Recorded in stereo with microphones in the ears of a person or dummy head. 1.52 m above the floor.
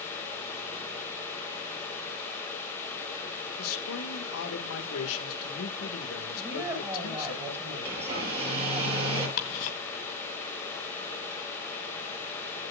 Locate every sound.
3.6 s a man speaking: 85° left, 1.9 m
6.4 s a woman speaking: 15° right (ahead or behind), 6 m
7.8 s a hair dryer: 30° right (ahead or behind), 6.5 m
9.4 s ticking: 50° left (ahead or behind), 2 m